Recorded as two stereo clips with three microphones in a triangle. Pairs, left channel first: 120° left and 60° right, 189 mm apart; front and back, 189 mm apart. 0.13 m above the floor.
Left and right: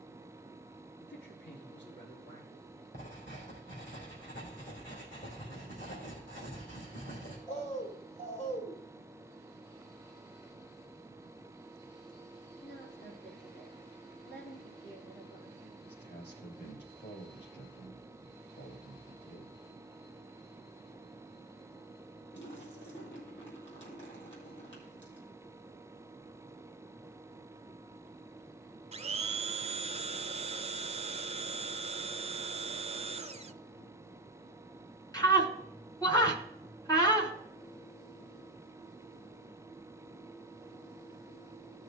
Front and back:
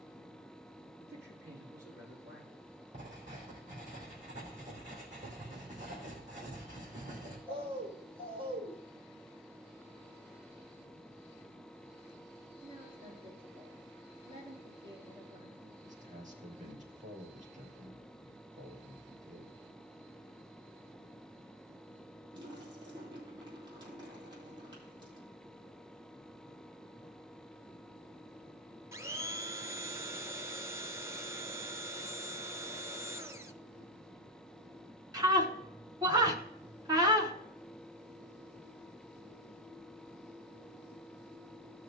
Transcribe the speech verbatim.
Picture painting was a better plan. Oh! Oh! No, it's no picture painting. Let him do another one. His task had been to follow his judgment all the way through.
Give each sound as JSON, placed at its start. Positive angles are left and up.
{"t": 1.0, "sound": "a man speaking", "azimuth_deg": 105, "distance_m": 4.5}
{"t": 2.9, "sound": "writing", "azimuth_deg": 130, "distance_m": 4.0}
{"t": 7.5, "sound": "a bird", "azimuth_deg": 140, "distance_m": 1.9}
{"t": 12.6, "sound": "a woman speaking", "azimuth_deg": 115, "distance_m": 2.5}
{"t": 15.8, "sound": "a man speaking", "azimuth_deg": 135, "distance_m": 3.0}
{"t": 22.3, "sound": "a splash", "azimuth_deg": 115, "distance_m": 3.0}
{"t": 28.9, "sound": "a blender", "azimuth_deg": -110, "distance_m": 0.5}
{"t": 35.1, "sound": "a scream", "azimuth_deg": 150, "distance_m": 1.2}